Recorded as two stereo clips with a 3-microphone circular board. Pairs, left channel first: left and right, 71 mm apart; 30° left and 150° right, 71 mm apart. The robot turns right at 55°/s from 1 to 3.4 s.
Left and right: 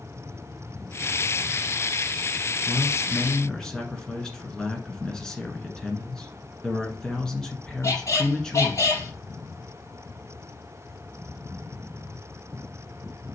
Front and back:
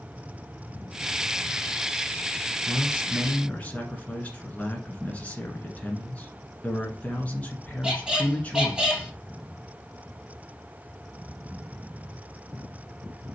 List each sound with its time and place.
2.7 s a man speaking: 15° right, 1.2 m; by 8.8 s 25° left, 1.2 m
7.8 s a squeak: 130° left, 2.5 m